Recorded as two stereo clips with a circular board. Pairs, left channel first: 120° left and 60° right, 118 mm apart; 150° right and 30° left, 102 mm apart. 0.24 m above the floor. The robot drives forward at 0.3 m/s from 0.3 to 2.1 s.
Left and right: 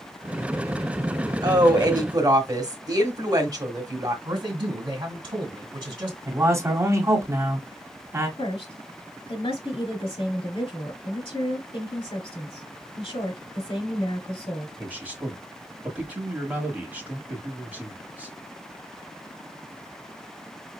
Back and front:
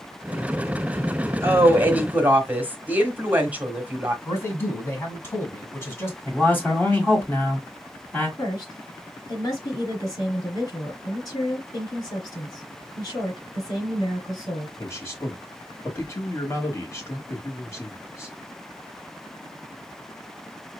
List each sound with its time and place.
1.4 s a woman speaking: 25° right, 1.2 m; by 4.2 s 35° right, 1.1 m
4.2 s a man speaking: 90° right, 1.9 m
6.2 s a man speaking: 95° right, 1.6 m
8.4 s a woman speaking: 160° left, 2.5 m
14.8 s a man speaking: 120° right, 1.2 m